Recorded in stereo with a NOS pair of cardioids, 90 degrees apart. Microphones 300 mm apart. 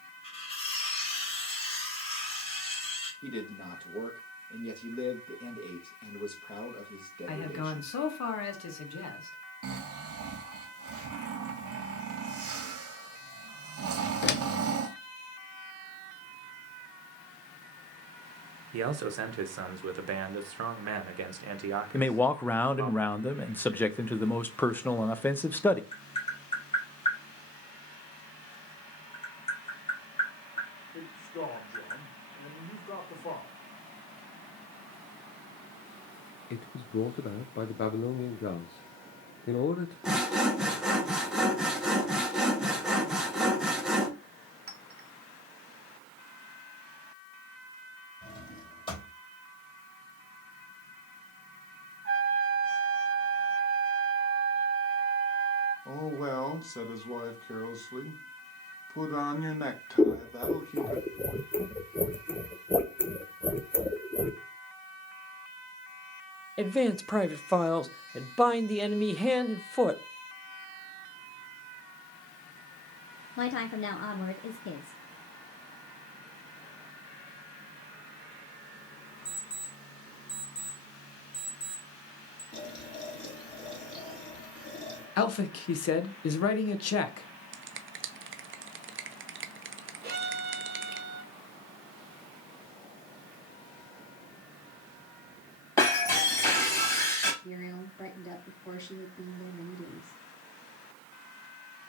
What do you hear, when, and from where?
0.2 s cutlery clinking: 20° left, 1.6 m
3.2 s a man speaking: 15° left, 1.8 m
7.3 s a man speaking: 60° left, 1.5 m
9.6 s snoring: 50° right, 0.8 m
14.2 s a door slam: 40° left, 0.7 m
18.7 s a man speaking: 60° right, 0.9 m
21.9 s a man speaking: 5° left, 0.5 m
25.9 s tapping: 20° left, 1.9 m
30.9 s a man speaking: 25° left, 2.5 m
36.5 s a man speaking: 35° left, 0.5 m
40.0 s sawing: straight ahead, 1.4 m
44.7 s a clink: 35° right, 1.0 m
48.2 s a drawer: 20° left, 3 m
52.0 s a trumpet: 45° right, 1.0 m
55.9 s a man speaking: 10° left, 1.6 m
60.0 s scissors: 5° left, 0.6 m
66.6 s a man speaking: straight ahead, 0.6 m
73.4 s a woman speaking: 45° left, 0.6 m
79.2 s an alarm clock: 55° left, 2 m
82.5 s boiling: 30° left, 3 m
85.2 s a man speaking: 55° left, 1.0 m
87.5 s a finger snap: 40° right, 0.5 m
90.0 s a violin: 35° right, 0.8 m
95.8 s breaking glass: 10° left, 3 m
97.4 s a woman speaking: 10° left, 3 m